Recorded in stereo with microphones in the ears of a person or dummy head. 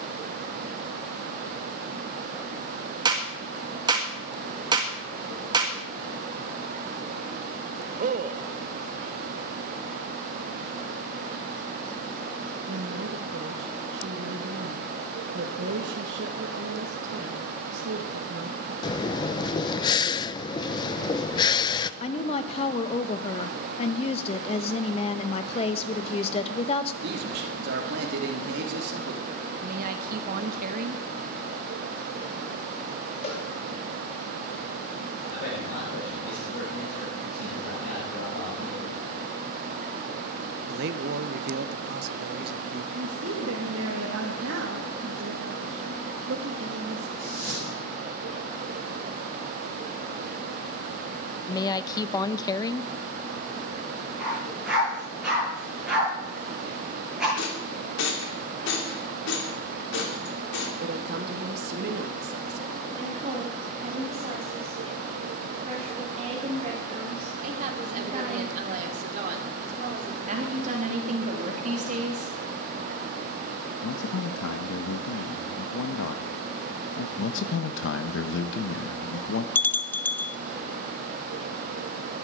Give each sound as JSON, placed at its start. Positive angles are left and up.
{"t": 3.0, "sound": "a clap", "side_deg": -20, "distance_m": 1.8}
{"t": 8.0, "sound": "a man speaking", "side_deg": -45, "distance_m": 0.7}
{"t": 12.7, "sound": "a woman speaking", "side_deg": -70, "distance_m": 1.7}
{"t": 18.8, "sound": "breathing", "side_deg": 25, "distance_m": 0.5}
{"t": 22.0, "sound": "a woman speaking", "side_deg": 35, "distance_m": 1.3}
{"t": 27.0, "sound": "a man speaking", "side_deg": -60, "distance_m": 2.0}
{"t": 29.6, "sound": "a woman speaking", "side_deg": -45, "distance_m": 1.1}
{"t": 33.2, "sound": "a cowbell", "side_deg": 30, "distance_m": 2.5}
{"t": 35.3, "sound": "a man speaking", "side_deg": 40, "distance_m": 7.5}
{"t": 40.7, "sound": "a man speaking", "side_deg": -60, "distance_m": 0.7}
{"t": 43.0, "sound": "a woman speaking", "side_deg": -65, "distance_m": 1.7}
{"t": 47.2, "sound": "a whoosh", "side_deg": 10, "distance_m": 9.5}
{"t": 51.5, "sound": "a woman speaking", "side_deg": 20, "distance_m": 0.7}
{"t": 54.2, "sound": "a dog barking", "side_deg": -5, "distance_m": 10.0}
{"t": 57.4, "sound": "a rattle", "side_deg": 60, "distance_m": 3.0}
{"t": 60.8, "sound": "a woman speaking", "side_deg": -60, "distance_m": 2.0}
{"t": 62.9, "sound": "a woman speaking", "side_deg": -35, "distance_m": 3.0}
{"t": 67.4, "sound": "a woman speaking", "side_deg": -45, "distance_m": 3.0}
{"t": 70.3, "sound": "a woman speaking", "side_deg": -40, "distance_m": 2.5}
{"t": 73.8, "sound": "a man speaking", "side_deg": 85, "distance_m": 1.1}
{"t": 77.2, "sound": "a man speaking", "side_deg": 55, "distance_m": 1.3}
{"t": 79.5, "sound": "a bell", "side_deg": 10, "distance_m": 0.6}